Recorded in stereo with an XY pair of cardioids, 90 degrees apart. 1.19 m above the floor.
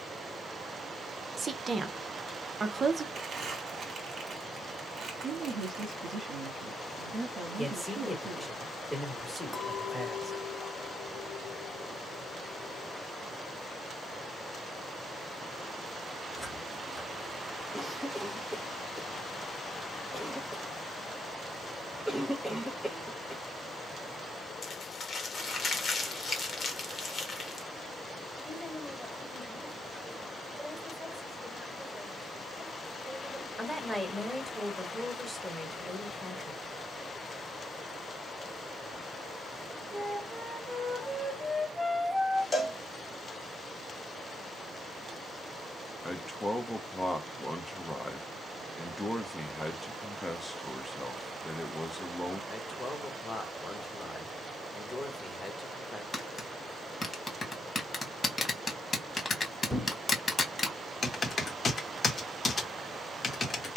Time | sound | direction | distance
1.4 | a woman speaking | 40° right | 0.7 m
3.1 | crumpling | 55° right | 1.3 m
5.2 | a woman speaking | 50° right | 1.5 m
7.6 | a man speaking | 5° left | 1.4 m
9.5 | a clink | 5° right | 1.5 m
16.3 | a cupboard door | 10° left | 1.4 m
17.7 | a cough | 10° left | 0.8 m
24.6 | crumpling | 50° left | 1.0 m
28.4 | a woman speaking | 5° left | 1.6 m
33.6 | a woman speaking | 5° left | 1.5 m
39.9 | a flute | 10° left | 1.6 m
42.5 | a cowbell | 25° left | 1.3 m
46.0 | a man speaking | 10° left | 0.7 m
52.5 | a man speaking | 25° left | 1.1 m
56.1 | tapping | 35° left | 1.2 m
59.7 | a thud | straight ahead | 1.4 m
61.0 | typing on a keyboard | 40° left | 0.9 m